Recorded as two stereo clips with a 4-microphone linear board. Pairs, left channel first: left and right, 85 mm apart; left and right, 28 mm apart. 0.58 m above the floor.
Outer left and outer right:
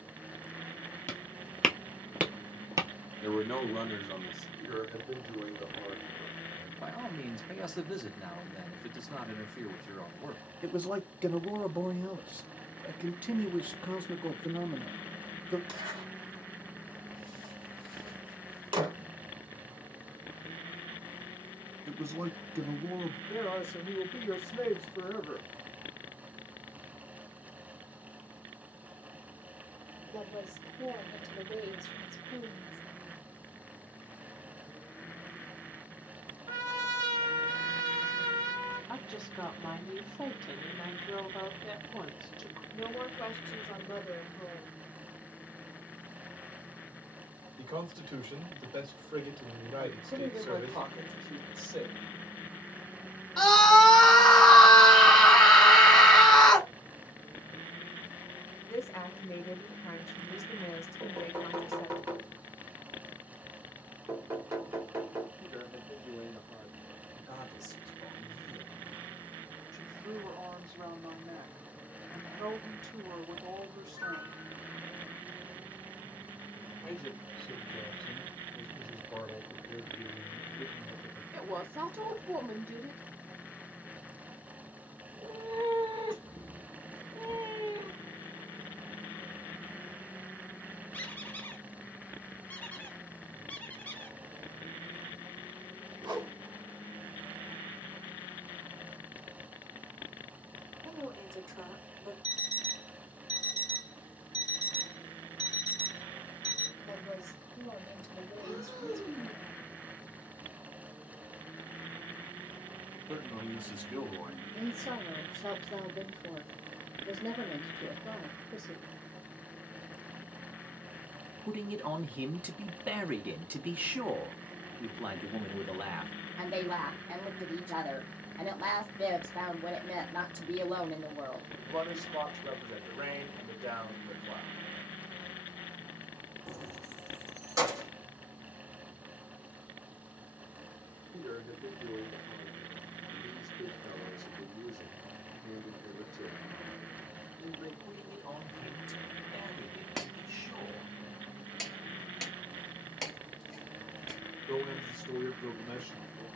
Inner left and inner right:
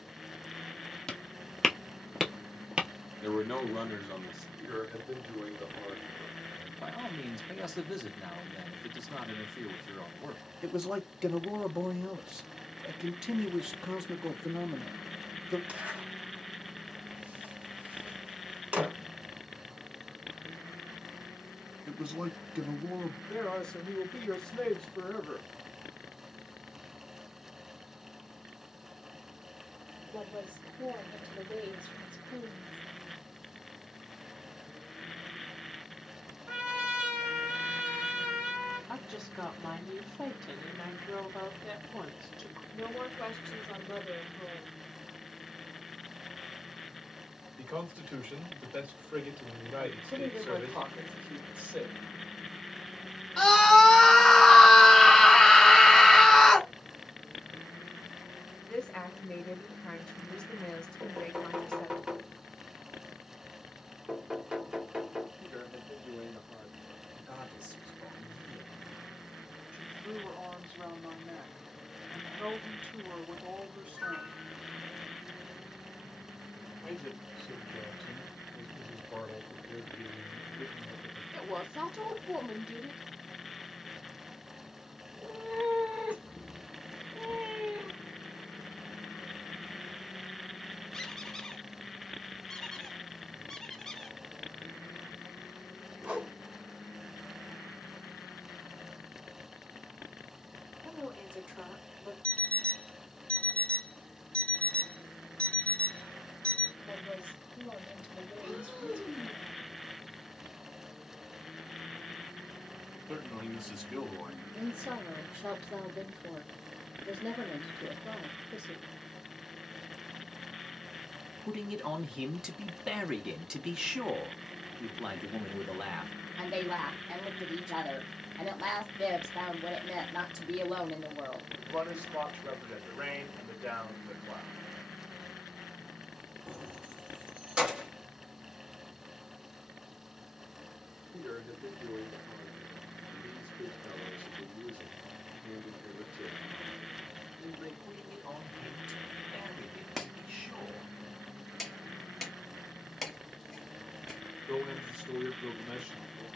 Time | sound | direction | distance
1.1 | footsteps | 25° left (ahead or behind) | 1.0 m
3.2 | a man speaking | 10° right (ahead or behind) | 0.8 m
4.6 | a man speaking | 50° right (ahead or behind) | 1.9 m
6.8 | a man speaking | 10° right (ahead or behind) | 0.8 m
10.6 | a man speaking | 20° right (ahead or behind) | 0.6 m
15.7 | a zipper | 85° right | 1.2 m
21.9 | a man speaking | 30° right (ahead or behind) | 0.7 m
23.3 | a man speaking | 30° left (ahead or behind) | 1.0 m
30.1 | a woman speaking | 40° right (ahead or behind) | 1.7 m
36.5 | a trumpet | 45° right (ahead or behind) | 1.1 m
38.9 | a woman speaking | 15° right (ahead or behind) | 0.8 m
42.7 | a woman speaking | 20° left (ahead or behind) | 1.0 m
47.6 | a man speaking | 65° right (ahead or behind) | 1.4 m
49.8 | a man speaking | 60° right (ahead or behind) | 1.5 m
53.4 | a scream | 5° left (ahead or behind) | 1.1 m
58.7 | a woman speaking | 35° left (ahead or behind) | 0.7 m
61.0 | knocking | 40° right (ahead or behind) | 0.9 m
65.4 | a man speaking | 40° right (ahead or behind) | 1.1 m
67.2 | a man speaking | 50° right (ahead or behind) | 1.5 m
69.7 | a woman speaking | 55° right (ahead or behind) | 1.5 m
73.9 | a piano | 55° right (ahead or behind) | 0.9 m
76.8 | a man speaking | 15° left (ahead or behind) | 1.5 m
81.3 | a woman speaking | 25° right (ahead or behind) | 0.6 m
85.1 | a cat meowing | 75° right (ahead or behind) | 0.9 m
90.9 | a squeak | 20° left (ahead or behind) | 0.6 m
96.0 | a whoosh | 60° right (ahead or behind) | 0.9 m
100.8 | a woman speaking | 50° right (ahead or behind) | 1.8 m
102.2 | an alarm clock | 55° left (ahead or behind) | 0.7 m
106.8 | a woman speaking | 45° right (ahead or behind) | 2.0 m
108.4 | breathing | 45° right (ahead or behind) | 1.3 m
113.1 | a man speaking | 20° right (ahead or behind) | 1.0 m
114.5 | a woman speaking | 35° right (ahead or behind) | 1.8 m
121.5 | a man speaking | 20° right (ahead or behind) | 0.6 m
126.4 | a woman speaking | 20° right (ahead or behind) | 0.7 m
131.6 | a man speaking | 55° right (ahead or behind) | 1.4 m
136.5 | keys jangling | 45° right (ahead or behind) | 0.9 m
141.1 | a man speaking | 50° right (ahead or behind) | 1.3 m
147.8 | a man speaking | 40° right (ahead or behind) | 1.7 m
150.0 | chopping | 5° left (ahead or behind) | 0.9 m
154.5 | a man speaking | 20° right (ahead or behind) | 1.2 m